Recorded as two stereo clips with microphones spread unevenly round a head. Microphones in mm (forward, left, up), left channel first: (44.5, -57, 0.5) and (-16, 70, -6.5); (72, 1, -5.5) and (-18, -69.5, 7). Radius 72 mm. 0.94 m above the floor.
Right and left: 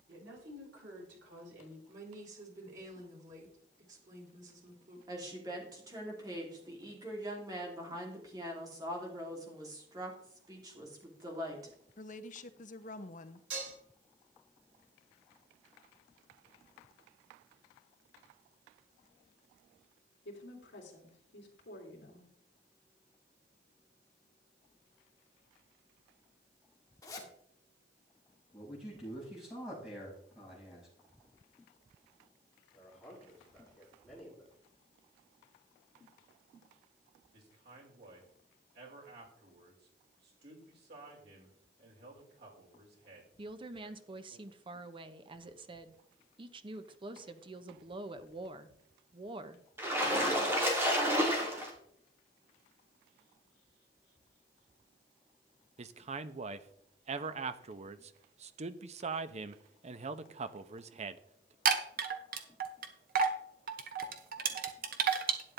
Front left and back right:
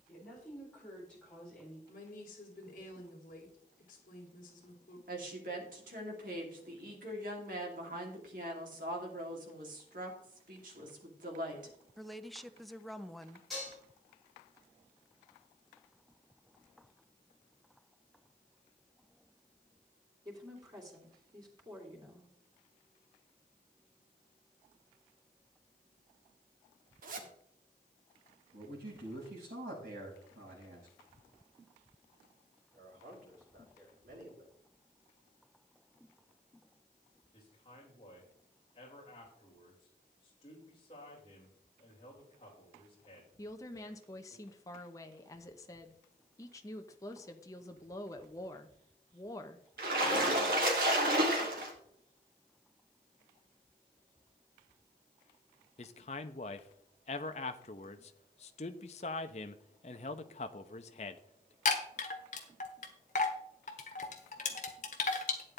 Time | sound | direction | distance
0.1 | a woman speaking | 120° left | 7.5 m
1.9 | a woman speaking | 80° left | 3 m
5.1 | a woman speaking | straight behind | 3 m
12.0 | a woman speaking | 45° right | 0.8 m
13.5 | dishes clattering | 125° left | 6.5 m
20.2 | a woman speaking | 85° right | 3 m
27.0 | a zipper | 135° right | 1.9 m
28.5 | a man speaking | 160° right | 5.5 m
32.7 | a man speaking | 160° right | 7 m
37.3 | a man speaking | 100° left | 5 m
43.4 | a woman speaking | 80° left | 0.9 m
49.8 | a splash | 170° right | 2.5 m
55.8 | a man speaking | 75° left | 0.8 m
61.6 | a chime | 85° left | 1.3 m